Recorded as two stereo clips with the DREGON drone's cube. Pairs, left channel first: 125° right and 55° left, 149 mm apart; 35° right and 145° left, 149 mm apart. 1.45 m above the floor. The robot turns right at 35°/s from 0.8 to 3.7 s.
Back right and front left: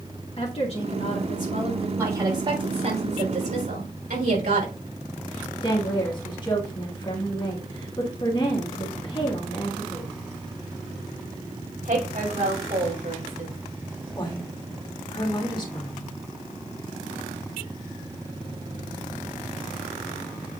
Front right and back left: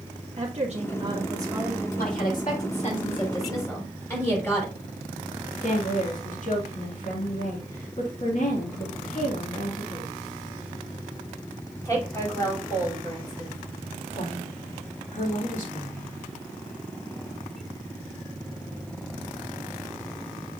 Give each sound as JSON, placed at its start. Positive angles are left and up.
{"t": 0.4, "sound": "a woman speaking", "azimuth_deg": -170, "distance_m": 2.5}
{"t": 2.0, "sound": "a woman speaking", "azimuth_deg": -20, "distance_m": 5.5}
{"t": 5.6, "sound": "a woman speaking", "azimuth_deg": -65, "distance_m": 2.0}
{"t": 11.8, "sound": "a woman speaking", "azimuth_deg": 35, "distance_m": 5.5}
{"t": 14.2, "sound": "a woman speaking", "azimuth_deg": -65, "distance_m": 3.0}